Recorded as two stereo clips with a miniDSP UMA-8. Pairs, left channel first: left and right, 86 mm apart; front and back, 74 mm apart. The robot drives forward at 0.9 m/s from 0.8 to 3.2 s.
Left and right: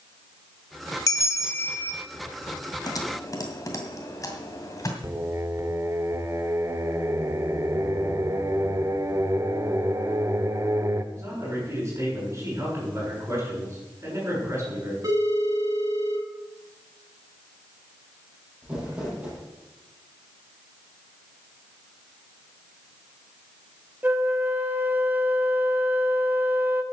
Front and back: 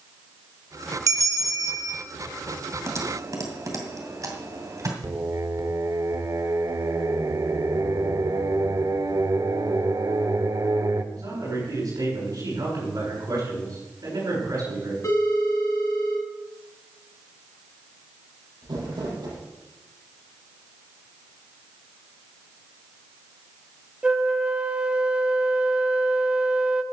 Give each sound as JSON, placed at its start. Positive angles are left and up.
{"t": 1.1, "sound": "a bell", "azimuth_deg": 135, "distance_m": 1.0}
{"t": 2.9, "sound": "typing on a keyboard", "azimuth_deg": 130, "distance_m": 2.0}
{"t": 5.0, "sound": "singing", "azimuth_deg": -140, "distance_m": 1.0}
{"t": 11.1, "sound": "a man speaking", "azimuth_deg": -150, "distance_m": 7.5}
{"t": 15.0, "sound": "a phone ringing", "azimuth_deg": -45, "distance_m": 3.5}
{"t": 18.6, "sound": "crumpling", "azimuth_deg": -165, "distance_m": 6.5}
{"t": 24.0, "sound": "a flute", "azimuth_deg": -125, "distance_m": 0.8}